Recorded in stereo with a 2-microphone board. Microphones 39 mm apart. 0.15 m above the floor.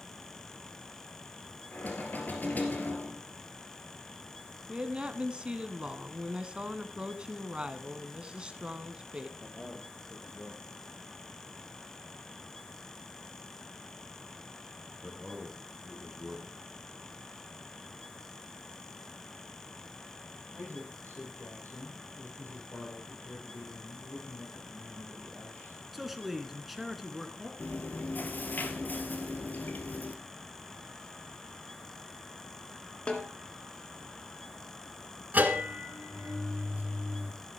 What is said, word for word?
We had not been seated long when I saw an approaching arrival in Missus Strong's phaeton. Exit, said Jackson, with his father prepared to begin looking at the community of the action. Social aid and charity work.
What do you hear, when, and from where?
1.7 s knocking: 50° left (ahead or behind), 2.5 m
4.7 s a woman speaking: 25° right (ahead or behind), 1.1 m
9.4 s a man speaking: 40° left (ahead or behind), 3 m
15.0 s a man speaking: 10° right (ahead or behind), 2 m
20.5 s a man speaking: 70° left (ahead or behind), 6.5 m
25.9 s a man speaking: 5° right (ahead or behind), 1.4 m
27.6 s chewing: 50° left (ahead or behind), 1.3 m
33.1 s a snare drum: 30° left (ahead or behind), 1.8 m
35.3 s a bell: 45° right (ahead or behind), 1.4 m